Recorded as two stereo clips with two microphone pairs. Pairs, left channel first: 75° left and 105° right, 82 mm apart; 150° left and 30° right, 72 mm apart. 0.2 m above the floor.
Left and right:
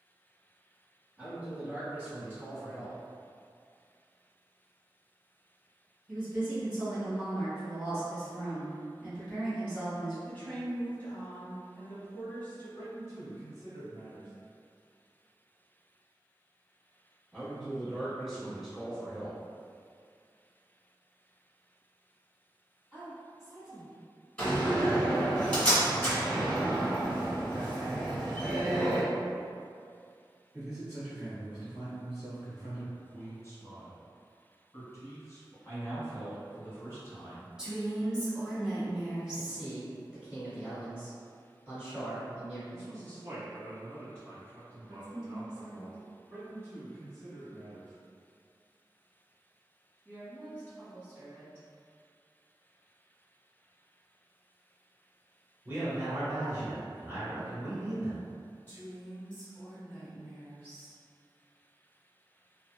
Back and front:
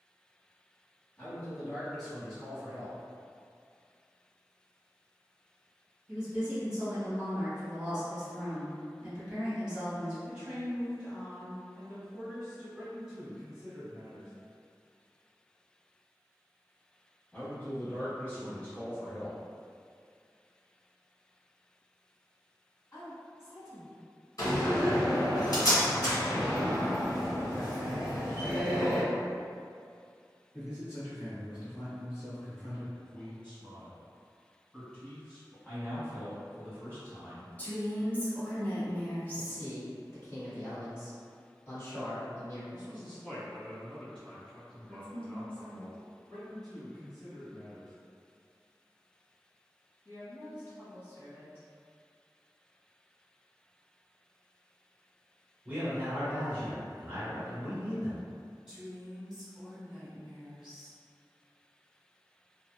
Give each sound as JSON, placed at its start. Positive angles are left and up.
{"t": 1.2, "sound": "a man speaking", "azimuth_deg": -160, "distance_m": 1.6}
{"t": 6.1, "sound": "a woman speaking", "azimuth_deg": -85, "distance_m": 1.5}
{"t": 10.3, "sound": "a woman speaking", "azimuth_deg": 40, "distance_m": 1.2}
{"t": 12.8, "sound": "a man speaking", "azimuth_deg": 45, "distance_m": 1.3}
{"t": 17.3, "sound": "a man speaking", "azimuth_deg": 180, "distance_m": 1.0}
{"t": 22.9, "sound": "a woman speaking", "azimuth_deg": 175, "distance_m": 2.0}
{"t": 24.4, "sound": "a door slam", "azimuth_deg": 155, "distance_m": 1.7}
{"t": 30.5, "sound": "a man speaking", "azimuth_deg": 170, "distance_m": 1.7}
{"t": 32.9, "sound": "a man speaking", "azimuth_deg": 85, "distance_m": 1.7}
{"t": 35.6, "sound": "a man speaking", "azimuth_deg": 105, "distance_m": 1.7}
{"t": 37.6, "sound": "a woman speaking", "azimuth_deg": -170, "distance_m": 1.2}
{"t": 39.4, "sound": "a man speaking", "azimuth_deg": -170, "distance_m": 1.9}
{"t": 42.7, "sound": "a man speaking", "azimuth_deg": -135, "distance_m": 1.6}
{"t": 44.9, "sound": "a woman speaking", "azimuth_deg": -165, "distance_m": 1.2}
{"t": 46.3, "sound": "a man speaking", "azimuth_deg": -130, "distance_m": 1.9}
{"t": 50.0, "sound": "a woman speaking", "azimuth_deg": 135, "distance_m": 1.5}
{"t": 55.6, "sound": "a man speaking", "azimuth_deg": -80, "distance_m": 1.1}
{"t": 58.7, "sound": "a woman speaking", "azimuth_deg": 40, "distance_m": 1.4}